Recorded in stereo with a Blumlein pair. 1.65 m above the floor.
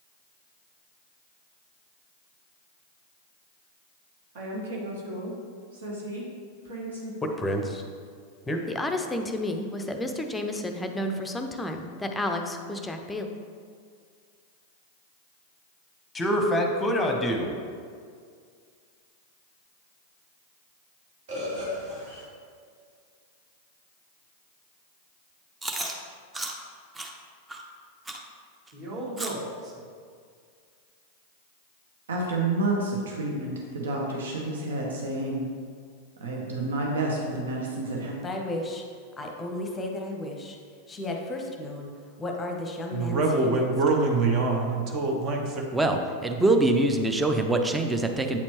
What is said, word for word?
Here? The oddest thing to me was that Mister Jameson had known for some time that Alex was Jack Bailey. Sure, fat could I do? The old dogs. After months of treatment, the doctor shook his head, saying, I have done my best with the medicines that have... But I wish, I only say that I wish, she had first known what are this young man's... The revel went whirlingly on until at length... Well, it will be amusing to show him what changes have taken...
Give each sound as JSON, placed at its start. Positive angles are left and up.
{"t": 4.3, "sound": "a woman speaking", "azimuth_deg": -50, "distance_m": 1.3}
{"t": 7.2, "sound": "a man speaking", "azimuth_deg": 10, "distance_m": 0.8}
{"t": 8.7, "sound": "a woman speaking", "azimuth_deg": 10, "distance_m": 0.6}
{"t": 16.1, "sound": "a man speaking", "azimuth_deg": 15, "distance_m": 0.9}
{"t": 21.3, "sound": "a bird", "azimuth_deg": -55, "distance_m": 2.0}
{"t": 25.6, "sound": "chewing", "azimuth_deg": -15, "distance_m": 0.7}
{"t": 28.7, "sound": "a man speaking", "azimuth_deg": -35, "distance_m": 1.7}
{"t": 32.1, "sound": "a woman speaking", "azimuth_deg": -65, "distance_m": 0.9}
{"t": 38.2, "sound": "a woman speaking", "azimuth_deg": 15, "distance_m": 0.8}
{"t": 42.9, "sound": "a man speaking", "azimuth_deg": -40, "distance_m": 0.8}
{"t": 45.7, "sound": "a man speaking", "azimuth_deg": -10, "distance_m": 0.5}